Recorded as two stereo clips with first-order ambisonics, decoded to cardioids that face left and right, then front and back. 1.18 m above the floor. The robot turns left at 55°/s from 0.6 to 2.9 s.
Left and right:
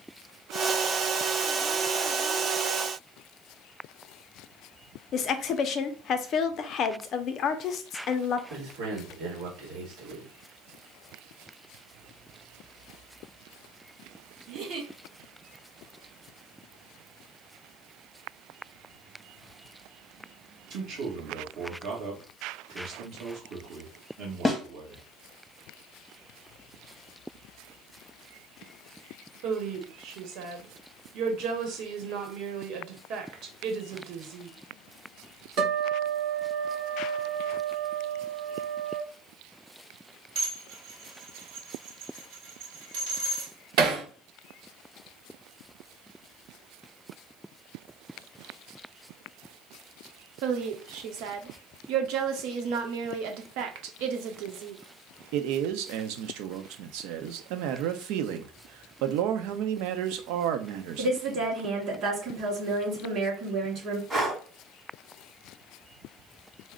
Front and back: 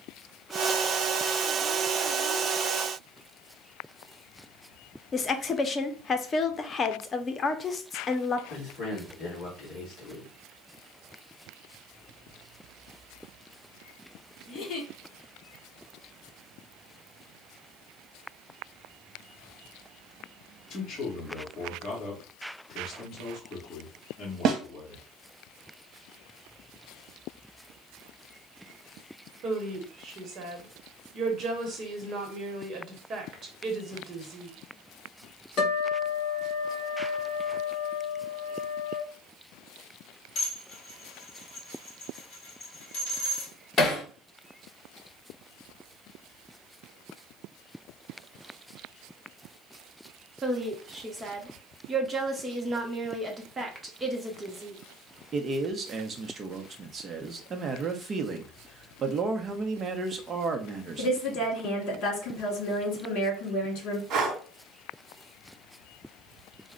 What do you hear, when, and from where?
5.1 s a woman speaking: 60° left, 0.5 m
8.5 s a man speaking: 65° right, 1.6 m
14.5 s a giggle: 50° right, 1.2 m
20.7 s a man speaking: 55° right, 1.4 m
24.4 s a snare drum: 170° left, 0.9 m
29.4 s a woman speaking: 125° right, 1.0 m
35.6 s a guitar: 55° right, 1.8 m
40.4 s dishes clattering: 50° right, 2.5 m
43.8 s hammering: 60° right, 1.5 m
50.4 s a woman speaking: 105° right, 0.9 m
55.3 s a man speaking: 115° right, 0.6 m
61.0 s a woman speaking: 30° right, 2.5 m
64.1 s breathing: 165° right, 1.3 m